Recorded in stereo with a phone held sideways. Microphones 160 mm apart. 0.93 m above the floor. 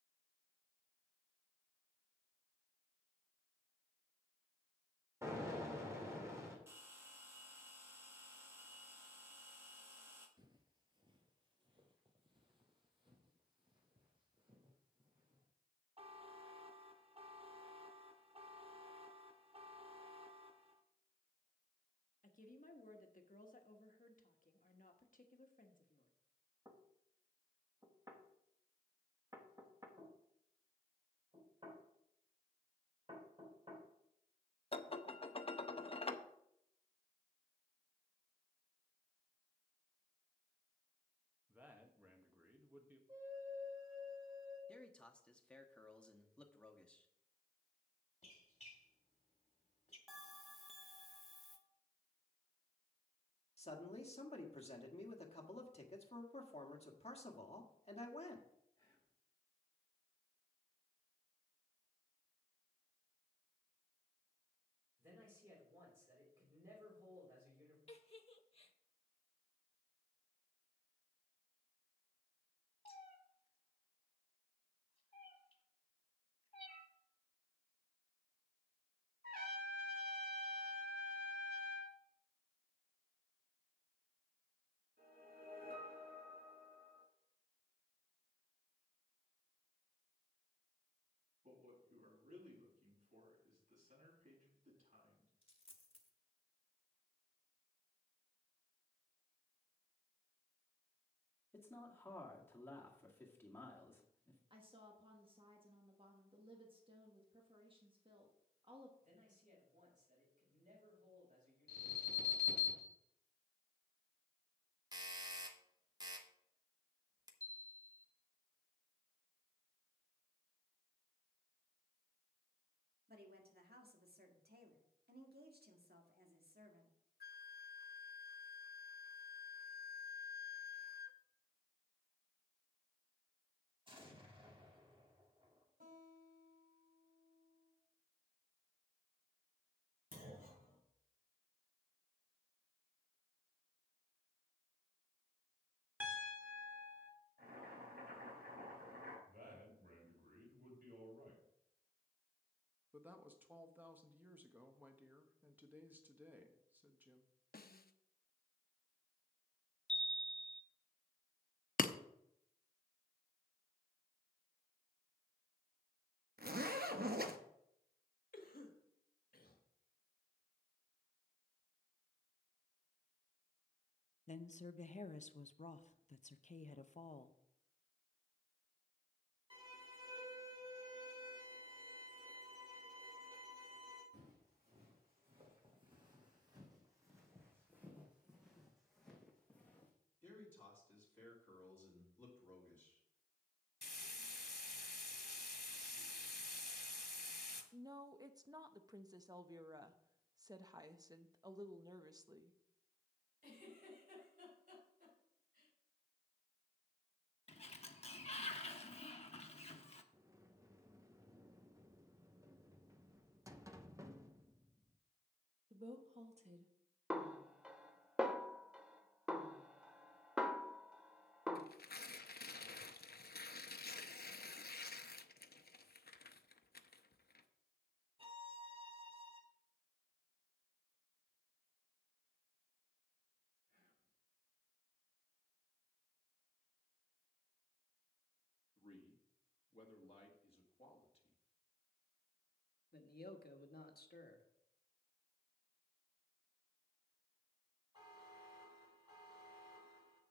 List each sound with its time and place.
5.2 s an explosion: 20° right (ahead or behind), 2.5 m
6.7 s a bell: 15° right (ahead or behind), 1.5 m
10.4 s footsteps: 30° right (ahead or behind), 1.0 m
16.0 s a buzzer: 35° right (ahead or behind), 0.8 m
22.2 s a woman speaking: 55° left (ahead or behind), 1.3 m
26.6 s knocking: 20° right (ahead or behind), 1.4 m
30.0 s knocking: 35° right (ahead or behind), 3.5 m
34.7 s dishes clattering: 35° left (ahead or behind), 0.6 m
41.5 s a man speaking: 10° right (ahead or behind), 1.4 m
43.1 s a flute: 25° right (ahead or behind), 3.5 m
44.7 s a man speaking: 5° left (ahead or behind), 1.2 m
48.2 s a squeak: 45° left (ahead or behind), 2.0 m
50.1 s a bell: centre (ahead or behind), 1.2 m
53.6 s a man speaking: 40° left (ahead or behind), 1.4 m
58.8 s whispering: 25° left (ahead or behind), 2.5 m
65.0 s a man speaking: 25° right (ahead or behind), 3.5 m
67.9 s a giggle: 40° left (ahead or behind), 0.8 m
72.8 s a cat meowing: 40° left (ahead or behind), 1.6 m
79.2 s a trumpet: 70° right (ahead or behind), 1.9 m
85.0 s a whoosh: 80° right, 5.5 m
91.4 s a man speaking: 55° right (ahead or behind), 6 m
95.4 s a dropped coin: 35° left (ahead or behind), 1.5 m
101.5 s a man speaking: 15° left (ahead or behind), 2 m
104.5 s a woman speaking: 35° right (ahead or behind), 1.4 m
109.0 s a man speaking: 55° right (ahead or behind), 6 m
111.7 s an alarm: 75° right (ahead or behind), 3.5 m
114.9 s a doorbell: 25° right (ahead or behind), 1.0 m
117.4 s a chime: 20° left (ahead or behind), 3.5 m
123.1 s a woman speaking: 80° right, 1.6 m
127.2 s a flute: 75° left (ahead or behind), 0.6 m
133.9 s an explosion: 30° right (ahead or behind), 1.4 m
135.8 s a guitar: 85° right, 5 m
140.1 s a clunk: 65° right (ahead or behind), 3 m
146.0 s a piano: 10° right (ahead or behind), 3.5 m
147.4 s boiling: 90° right, 5 m
149.3 s a man speaking: 70° right (ahead or behind), 4.5 m
152.9 s a woman speaking: 10° right (ahead or behind), 1.1 m
157.5 s a snare drum: 70° left (ahead or behind), 0.6 m
159.9 s a chime: 5° left (ahead or behind), 1.1 m
161.8 s breaking glass: 60° left (ahead or behind), 0.6 m
166.4 s a zipper: 70° right (ahead or behind), 0.9 m
168.3 s a cough: 70° left (ahead or behind), 1.5 m
174.3 s a woman speaking: 50° left (ahead or behind), 0.6 m
179.5 s a violin: 30° right (ahead or behind), 3 m
184.1 s footsteps: 45° right (ahead or behind), 3.5 m; by 189.9 s 10° left (ahead or behind), 3 m
190.2 s a man speaking: 10° left (ahead or behind), 3 m
193.8 s frying: 70° left (ahead or behind), 1.5 m
197.7 s a woman speaking: 25° right (ahead or behind), 0.6 m
203.4 s a giggle: 60° right (ahead or behind), 5 m
207.5 s a sliding door: 40° left (ahead or behind), 0.9 m
210.1 s a sliding door: 20° right (ahead or behind), 0.7 m
215.7 s a woman speaking: 45° right (ahead or behind), 1.2 m
217.1 s a snare drum: 5° right (ahead or behind), 0.7 m
221.6 s tearing paper: 75° left (ahead or behind), 0.6 m
228.2 s a violin: 35° right (ahead or behind), 1.1 m
233.7 s whispering: 65° right (ahead or behind), 4 m
238.8 s a man speaking: 35° left (ahead or behind), 1.7 m
242.9 s a man speaking: 75° left (ahead or behind), 1.3 m
247.9 s a buzzer: 30° right (ahead or behind), 4 m